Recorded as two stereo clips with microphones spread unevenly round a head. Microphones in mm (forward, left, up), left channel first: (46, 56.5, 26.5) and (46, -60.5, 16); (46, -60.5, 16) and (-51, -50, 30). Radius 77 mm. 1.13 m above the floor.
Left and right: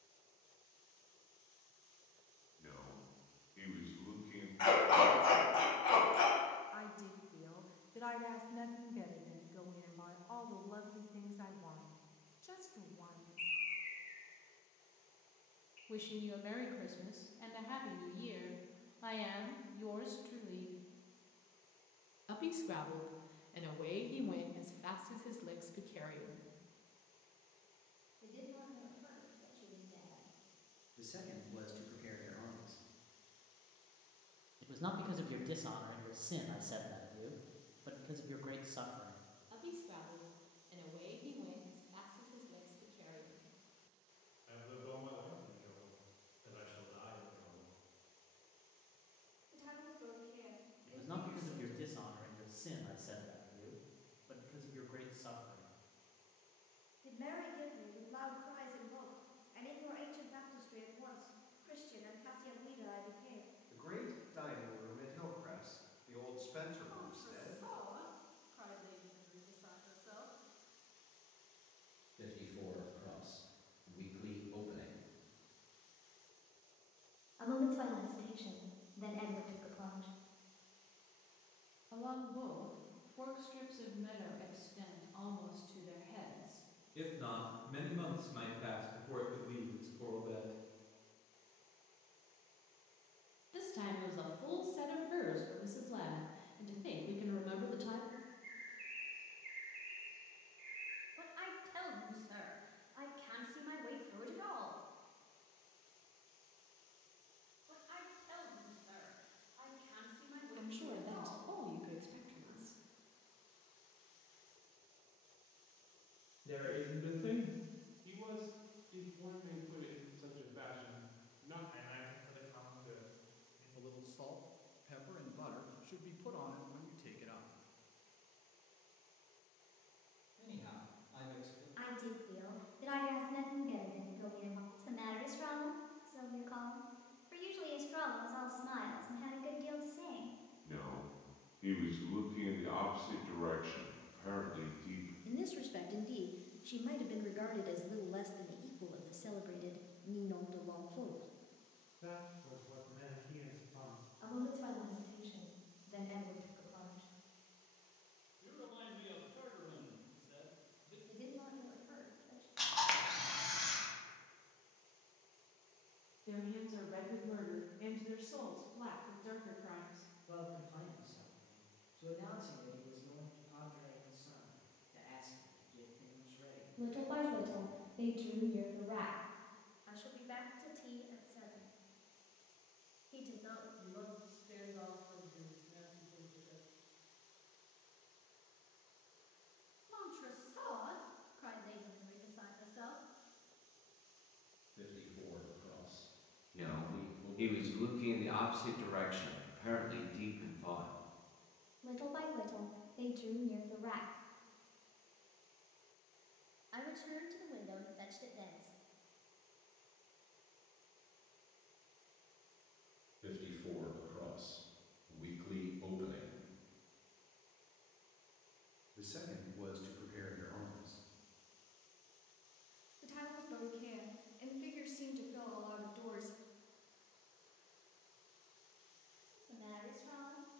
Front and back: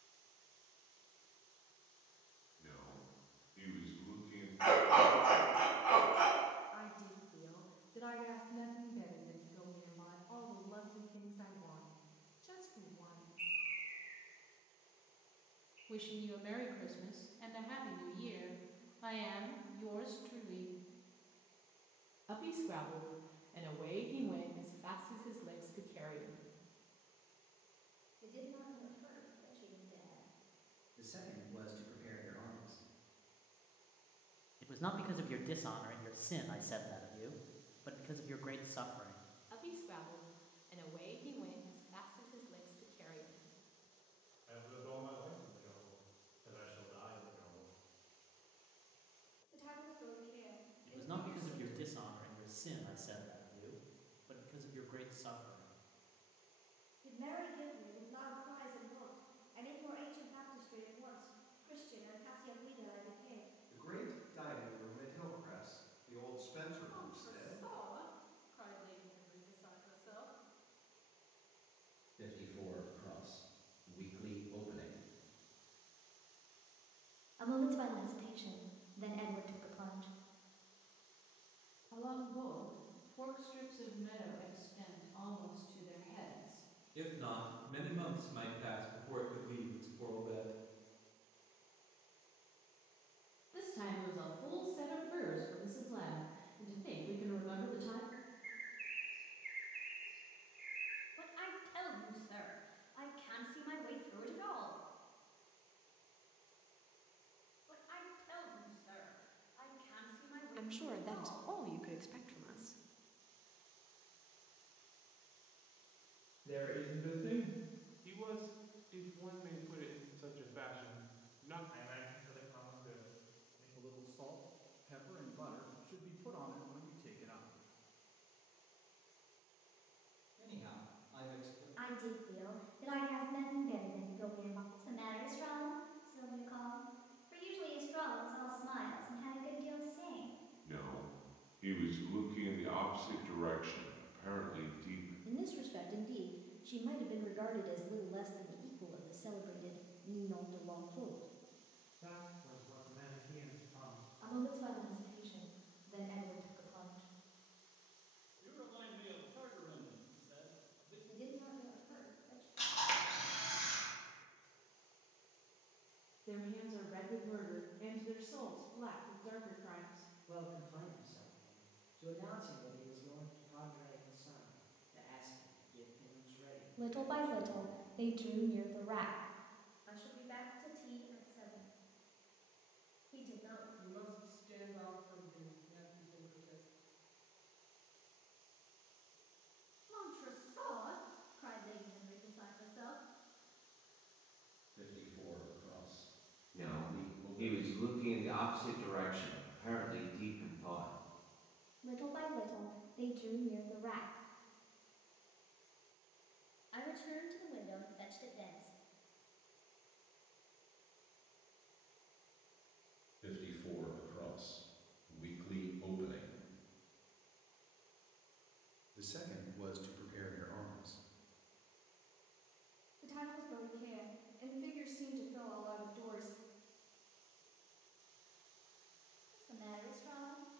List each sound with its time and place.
2.6 s a man speaking: 15° left, 1.2 m
4.6 s a dog barking: 55° left, 1.3 m
6.7 s a woman speaking: 25° left, 0.6 m
13.4 s a bird: 90° left, 0.9 m
15.9 s a woman speaking: 40° left, 0.6 m
22.3 s a woman speaking: 100° left, 0.5 m
28.2 s a woman speaking: 140° left, 1.4 m
31.0 s a man speaking: 100° left, 1.0 m
34.6 s a man speaking: 65° right, 0.5 m
39.5 s a woman speaking: 75° right, 0.7 m
44.5 s a man speaking: 80° left, 1.5 m
49.5 s a woman speaking: 35° right, 1.7 m
50.9 s a man speaking: 175° left, 0.7 m
57.0 s a woman speaking: 120° left, 0.7 m
63.7 s a man speaking: 5° left, 1.5 m
66.9 s a woman speaking: 30° right, 1.0 m
72.2 s a man speaking: 65° left, 1.3 m
77.4 s a woman speaking: 175° left, 0.8 m
81.9 s a woman speaking: 5° right, 0.9 m
87.0 s a man speaking: 175° left, 2.0 m
93.5 s a woman speaking: 65° left, 0.7 m
98.1 s a bird: 95° right, 0.5 m
101.2 s a woman speaking: 35° right, 0.9 m
107.7 s a woman speaking: 50° right, 1.3 m
110.6 s a woman speaking: 95° right, 0.5 m
116.5 s a woman speaking: 50° left, 0.8 m
118.0 s a man speaking: 110° right, 0.7 m
121.7 s a man speaking: 50° left, 1.5 m
123.8 s a man speaking: 90° left, 0.5 m
130.4 s a man speaking: 135° left, 1.6 m
131.8 s a woman speaking: 80° left, 1.1 m
134.7 s a woman speaking: 25° left, 1.2 m
140.7 s a man speaking: 155° left, 0.8 m
145.2 s a woman speaking: 115° left, 0.5 m
152.0 s a man speaking: 90° left, 0.9 m
154.2 s a woman speaking: 125° left, 1.1 m
158.4 s a man speaking: 120° left, 1.1 m
161.1 s a woman speaking: 15° left, 1.8 m
162.6 s a camera shutter: straight ahead, 0.8 m
166.3 s a woman speaking: 65° left, 0.7 m
170.3 s a man speaking: 95° left, 1.4 m
176.8 s a woman speaking: 140° right, 0.7 m
179.9 s a woman speaking: 50° left, 1.0 m
183.8 s a woman speaking: 175° left, 1.2 m
189.9 s a woman speaking: 60° left, 1.1 m
194.8 s a man speaking: 120° left, 0.8 m
196.5 s a man speaking: 60° left, 0.7 m
201.8 s a woman speaking: 30° left, 0.8 m
206.7 s a woman speaking: 35° right, 0.6 m
213.2 s a man speaking: 40° right, 1.5 m
218.9 s a man speaking: 165° right, 0.7 m
223.0 s a woman speaking: 110° left, 0.7 m
229.3 s a woman speaking: 130° right, 0.8 m